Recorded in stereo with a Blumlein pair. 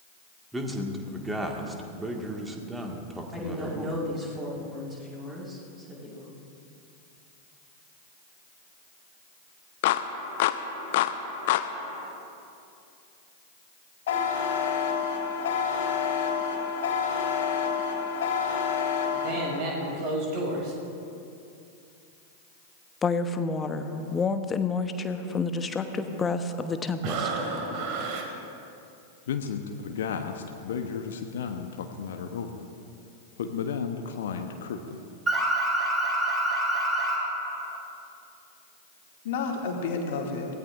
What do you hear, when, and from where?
0.5 s a man speaking: 10° right, 1.9 m
3.3 s a woman speaking: 20° right, 6.5 m
9.8 s a clap: 50° left, 0.7 m
14.1 s a buzzer: 55° left, 3 m
19.1 s a man speaking: 40° right, 6.5 m
23.0 s a woman speaking: 20° left, 1.0 m
27.0 s breathing: 45° right, 1.9 m
29.3 s a man speaking: 60° left, 0.9 m
35.3 s an alarm: 15° right, 5 m
39.2 s a woman speaking: 55° left, 2.5 m